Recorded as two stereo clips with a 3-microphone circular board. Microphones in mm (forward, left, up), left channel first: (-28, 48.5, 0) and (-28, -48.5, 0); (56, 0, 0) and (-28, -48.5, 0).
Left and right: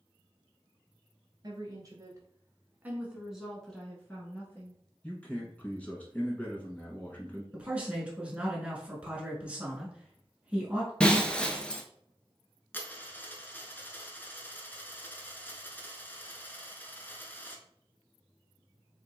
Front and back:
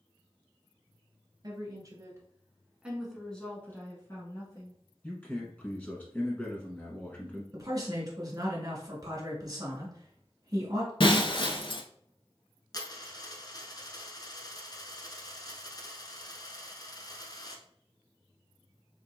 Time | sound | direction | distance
1.4 | a woman speaking | 120° right | 1.6 m
5.0 | a man speaking | 60° left | 1.0 m
7.5 | a man speaking | 160° right | 1.3 m
11.0 | breaking glass | 15° left | 0.5 m
12.7 | a dropped coin | 30° left | 0.7 m